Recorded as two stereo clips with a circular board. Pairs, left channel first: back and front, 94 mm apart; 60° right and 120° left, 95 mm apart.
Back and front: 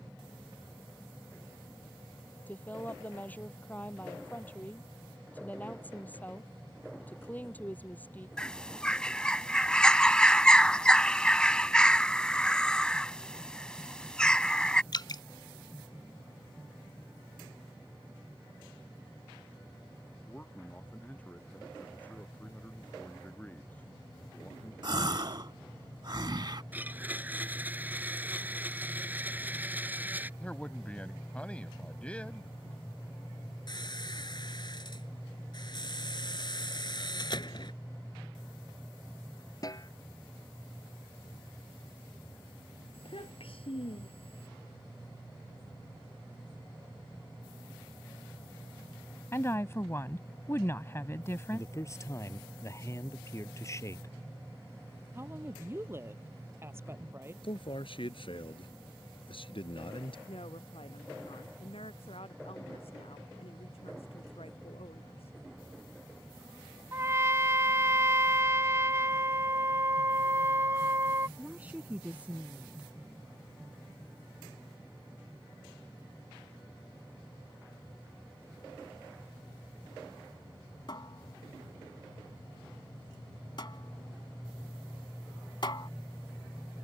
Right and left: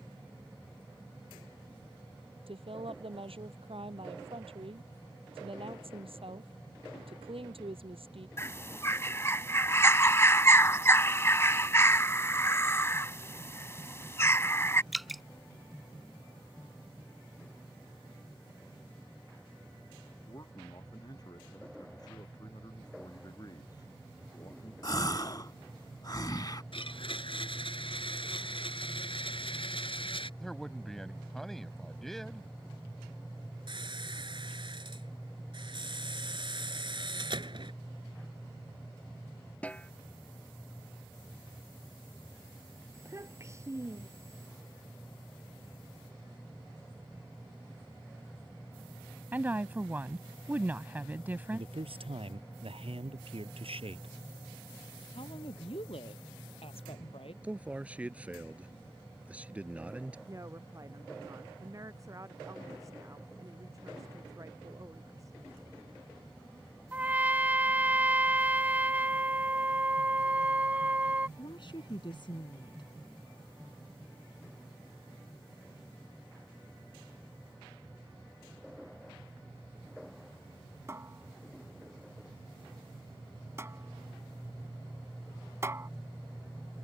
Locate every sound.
2.5 s a woman speaking: 110° left
8.4 s a bird: 105° right
14.9 s dripping: 150° right
20.3 s a man speaking: 105° right
24.8 s a gasp: 25° right
26.7 s a blender: 70° right
30.4 s a man speaking: 140° right
33.7 s a squeak: 145° left
39.6 s a snare drum: 135° right
42.9 s a child speaking: straight behind
49.3 s a woman speaking: 170° left
51.5 s a man speaking: 125° left
55.1 s a woman speaking: 65° right
57.4 s a man speaking: 165° right
60.3 s a woman speaking: 175° left
66.9 s a trumpet: 50° left
71.4 s a woman speaking: 70° right
80.9 s a cupboard door: 175° left